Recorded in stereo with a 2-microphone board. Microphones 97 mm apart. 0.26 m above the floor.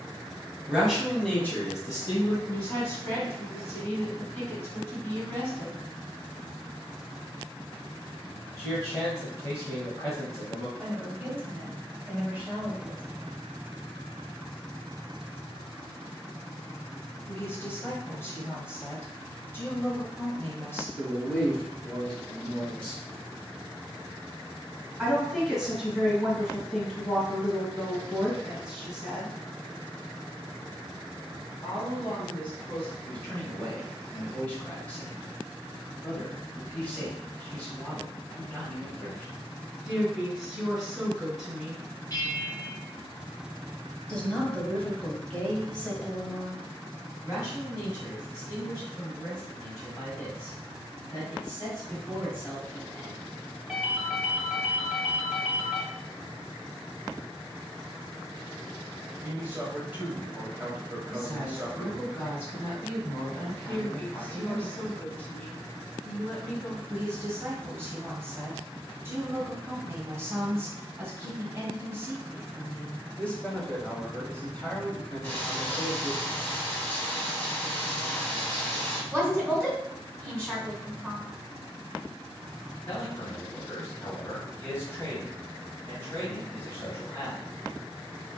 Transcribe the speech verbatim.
Rational nature is distinguished from such strategy to say that the pickets were to be arrested. Sheer chance had placed me in the presence of the most. I never get to him. I never shall get to him. We as disciples, he once said, do you look upon me thus? The relief was enormous. I don't think it's such a very wonderful thing to walk a little low board fence, she said. All along this coast he was turning away, and a voice cried, saying, Brother, for peace sake, she's swallowed. I'm not even thirst. Dear beast, you are so good to me. Does not the river go gay, said Eleanor. Rational nature is distinguished from the rest of nature by this, that it sets before itself an end. Amy suffered too, on account of her cousin's suffering. Local gods could not be ignored on account of your party. You are so good to me. You let me go. We his disciples, he once said, do you look upon me, my sons, as keeping anything secret from you? This benefit, however, is entirely dependent on the coexistence. Wasn't it Bolton? Came sharply from Tom. Telling from his liquors, however, is trading, and trading is a social act.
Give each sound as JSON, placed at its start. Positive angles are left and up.
{"t": 0.7, "sound": "a man speaking", "side_deg": -10, "distance_m": 1.2}
{"t": 2.5, "sound": "a woman speaking", "side_deg": 25, "distance_m": 2.0}
{"t": 8.6, "sound": "a man speaking", "side_deg": 35, "distance_m": 1.0}
{"t": 10.8, "sound": "a woman speaking", "side_deg": -20, "distance_m": 1.1}
{"t": 17.3, "sound": "a woman speaking", "side_deg": 25, "distance_m": 1.0}
{"t": 21.0, "sound": "a man speaking", "side_deg": 10, "distance_m": 1.4}
{"t": 25.0, "sound": "a woman speaking", "side_deg": -5, "distance_m": 1.6}
{"t": 31.6, "sound": "a woman speaking", "side_deg": 55, "distance_m": 1.8}
{"t": 33.0, "sound": "a man speaking", "side_deg": 15, "distance_m": 1.6}
{"t": 39.9, "sound": "a woman speaking", "side_deg": -10, "distance_m": 1.6}
{"t": 42.1, "sound": "a bell", "side_deg": 40, "distance_m": 0.6}
{"t": 44.1, "sound": "a woman speaking", "side_deg": 10, "distance_m": 1.0}
{"t": 47.2, "sound": "a man speaking", "side_deg": 30, "distance_m": 1.9}
{"t": 53.7, "sound": "a ringtone", "side_deg": -5, "distance_m": 1.2}
{"t": 59.2, "sound": "a man speaking", "side_deg": -20, "distance_m": 0.9}
{"t": 61.1, "sound": "a woman speaking", "side_deg": 30, "distance_m": 2.0}
{"t": 63.7, "sound": "a woman speaking", "side_deg": 15, "distance_m": 1.2}
{"t": 66.9, "sound": "a woman speaking", "side_deg": -25, "distance_m": 1.1}
{"t": 73.2, "sound": "a man speaking", "side_deg": 15, "distance_m": 1.0}
{"t": 75.2, "sound": "frying", "side_deg": 20, "distance_m": 1.1}
{"t": 79.1, "sound": "a woman speaking", "side_deg": 0, "distance_m": 1.6}
{"t": 82.9, "sound": "a man speaking", "side_deg": 25, "distance_m": 1.4}